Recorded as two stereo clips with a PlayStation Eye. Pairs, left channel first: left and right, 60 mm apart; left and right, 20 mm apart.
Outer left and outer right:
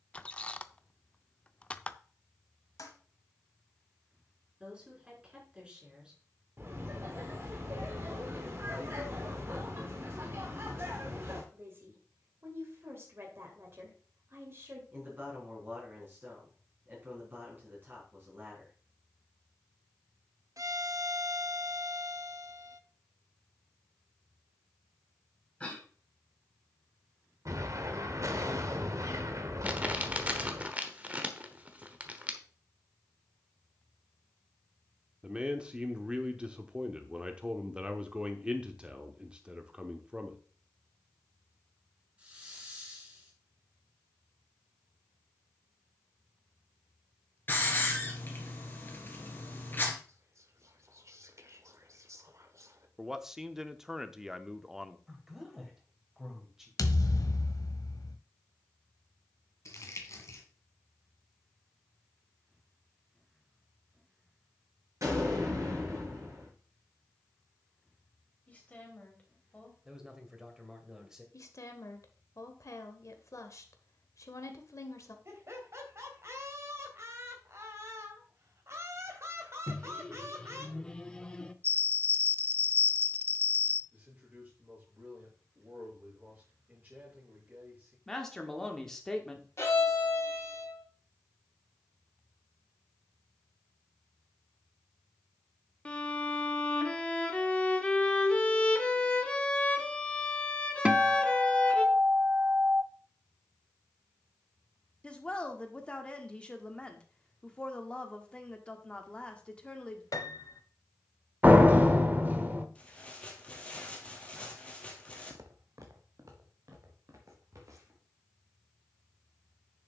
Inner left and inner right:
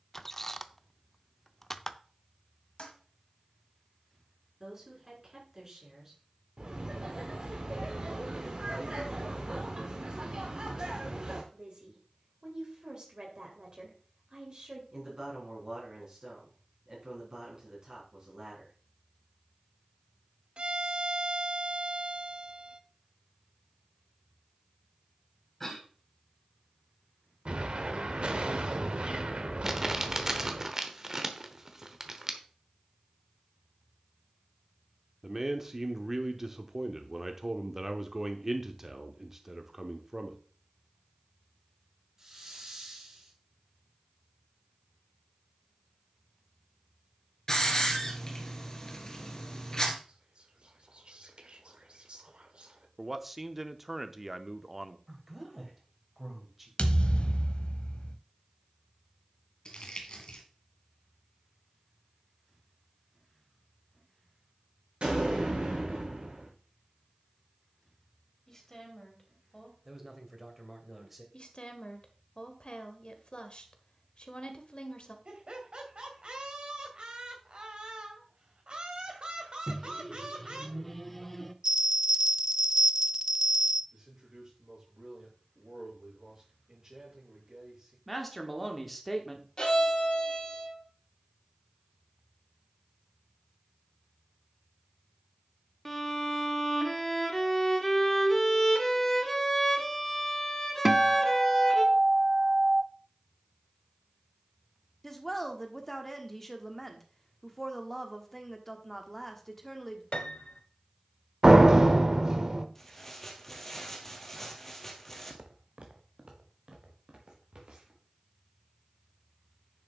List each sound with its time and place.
0.1 s a squeak: 20° left (ahead or behind), 0.5 m
2.8 s a toilet flushing: 65° left (ahead or behind), 1.8 m
4.6 s a woman speaking: 20° right (ahead or behind), 5 m
6.6 s laughter: 45° right (ahead or behind), 1.1 m
11.5 s a woman speaking: 45° right (ahead or behind), 2.5 m
14.9 s a man speaking: 35° right (ahead or behind), 4.5 m
20.6 s a violin: 60° right (ahead or behind), 0.5 m
25.6 s a cough: 20° left (ahead or behind), 3.5 m
27.4 s an explosion: 60° right (ahead or behind), 1.0 m
29.6 s crumpling: 25° right (ahead or behind), 1.1 m
35.2 s a man speaking: 15° right (ahead or behind), 0.9 m
42.2 s a hiss: 25° right (ahead or behind), 6.5 m
47.5 s a hiss: 35° left (ahead or behind), 2.5 m
50.1 s whispering: 55° right (ahead or behind), 1.4 m
53.0 s a man speaking: 5° right (ahead or behind), 0.7 m
55.1 s a woman speaking: 5° right (ahead or behind), 3 m
56.8 s a thud: 85° left, 1.1 m
59.6 s crumpling: 55° left (ahead or behind), 1.9 m
65.0 s an explosion: 60° right (ahead or behind), 5 m
68.5 s a woman speaking: 25° left (ahead or behind), 3 m
69.8 s a man speaking: 10° right (ahead or behind), 2.5 m
71.3 s a woman speaking: 60° left (ahead or behind), 1.5 m
75.2 s laughter: 50° right (ahead or behind), 2.5 m
79.7 s a microwave: 15° left (ahead or behind), 0.7 m
81.6 s a bell: 40° right (ahead or behind), 0.6 m
83.9 s a man speaking: 30° right (ahead or behind), 6 m
88.1 s a man speaking: 10° left (ahead or behind), 1.3 m
89.6 s a violin: 50° left (ahead or behind), 3 m
95.8 s a violin: 20° left (ahead or behind), 1.2 m
100.8 s a guitar: 20° right (ahead or behind), 0.5 m
105.0 s a woman speaking: 20° left (ahead or behind), 1.3 m
110.1 s a piano: 75° left (ahead or behind), 0.9 m
111.4 s a door slam: 30° right (ahead or behind), 0.9 m
112.8 s tearing paper: 20° left (ahead or behind), 2 m
115.3 s footsteps: 65° right (ahead or behind), 1.1 m; by 118.0 s 55° right (ahead or behind), 4 m